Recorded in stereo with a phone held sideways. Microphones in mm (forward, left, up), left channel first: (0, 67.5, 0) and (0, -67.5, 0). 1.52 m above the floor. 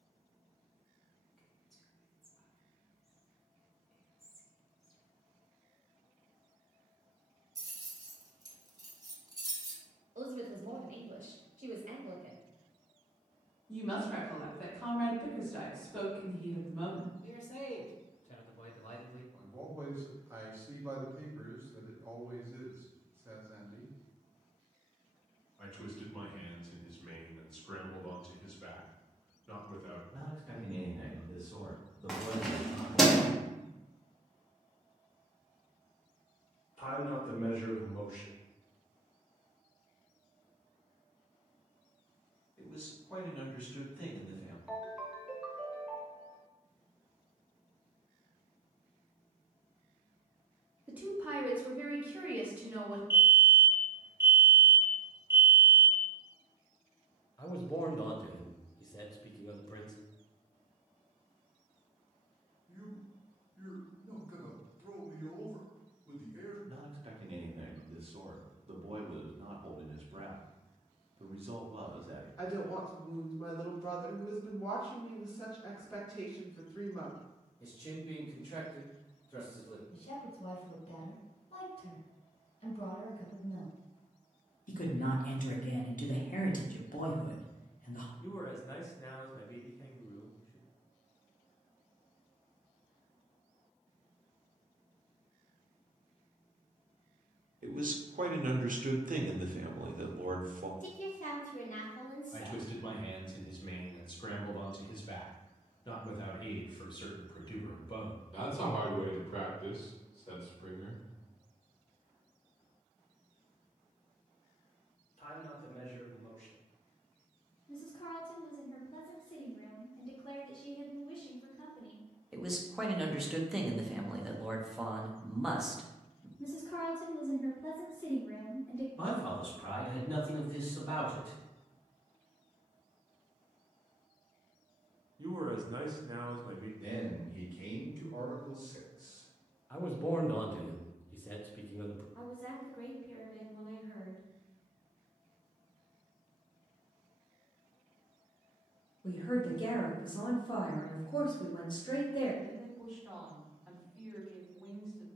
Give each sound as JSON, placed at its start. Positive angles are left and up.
{"t": 1.4, "sound": "whispering", "side_deg": 0, "distance_m": 1.2}
{"t": 7.5, "sound": "keys jangling", "side_deg": -25, "distance_m": 0.6}
{"t": 10.2, "sound": "a woman speaking", "side_deg": -85, "distance_m": 0.9}
{"t": 13.7, "sound": "a woman speaking", "side_deg": 5, "distance_m": 1.6}
{"t": 17.2, "sound": "a man speaking", "side_deg": 60, "distance_m": 0.8}
{"t": 19.3, "sound": "a man speaking", "side_deg": -15, "distance_m": 0.9}
{"t": 25.6, "sound": "a man speaking", "side_deg": 5, "distance_m": 1.3}
{"t": 30.1, "sound": "a man speaking", "side_deg": 5, "distance_m": 1.0}
{"t": 32.1, "sound": "keys jangling", "side_deg": 0, "distance_m": 0.6}
{"t": 36.8, "sound": "a man speaking", "side_deg": 55, "distance_m": 1.3}
{"t": 42.6, "sound": "a man speaking", "side_deg": 10, "distance_m": 1.7}
{"t": 44.7, "sound": "a ringtone", "side_deg": -5, "distance_m": 0.6}
{"t": 50.9, "sound": "a woman speaking", "side_deg": -10, "distance_m": 1.0}
{"t": 53.1, "sound": "a fire alarm", "side_deg": 35, "distance_m": 1.4}
{"t": 57.4, "sound": "a man speaking", "side_deg": 25, "distance_m": 0.5}
{"t": 62.7, "sound": "a man speaking", "side_deg": -15, "distance_m": 1.4}
{"t": 66.7, "sound": "a man speaking", "side_deg": -45, "distance_m": 0.7}
{"t": 72.4, "sound": "a woman speaking", "side_deg": 25, "distance_m": 1.4}
{"t": 77.6, "sound": "a man speaking", "side_deg": 25, "distance_m": 1.3}
{"t": 79.9, "sound": "a woman speaking", "side_deg": 45, "distance_m": 1.2}
{"t": 84.7, "sound": "a man speaking", "side_deg": 75, "distance_m": 0.7}
{"t": 88.2, "sound": "a man speaking", "side_deg": 20, "distance_m": 0.7}
{"t": 97.6, "sound": "a man speaking", "side_deg": -75, "distance_m": 0.6}
{"t": 100.8, "sound": "a woman speaking", "side_deg": 65, "distance_m": 1.0}
{"t": 102.3, "sound": "a man speaking", "side_deg": 35, "distance_m": 1.0}
{"t": 108.3, "sound": "a man speaking", "side_deg": 45, "distance_m": 1.7}
{"t": 115.2, "sound": "a man speaking", "side_deg": 55, "distance_m": 1.3}
{"t": 117.7, "sound": "a woman speaking", "side_deg": 35, "distance_m": 0.6}
{"t": 122.3, "sound": "a man speaking", "side_deg": 0, "distance_m": 0.6}
{"t": 126.4, "sound": "a woman speaking", "side_deg": 15, "distance_m": 1.9}
{"t": 129.0, "sound": "a man speaking", "side_deg": 15, "distance_m": 1.8}
{"t": 135.2, "sound": "a man speaking", "side_deg": -30, "distance_m": 0.5}
{"t": 136.8, "sound": "a man speaking", "side_deg": 30, "distance_m": 1.6}
{"t": 139.7, "sound": "a man speaking", "side_deg": 15, "distance_m": 0.6}
{"t": 142.2, "sound": "a woman speaking", "side_deg": 10, "distance_m": 1.7}
{"t": 149.0, "sound": "a woman speaking", "side_deg": 35, "distance_m": 0.7}
{"t": 152.4, "sound": "a woman speaking", "side_deg": -5, "distance_m": 1.7}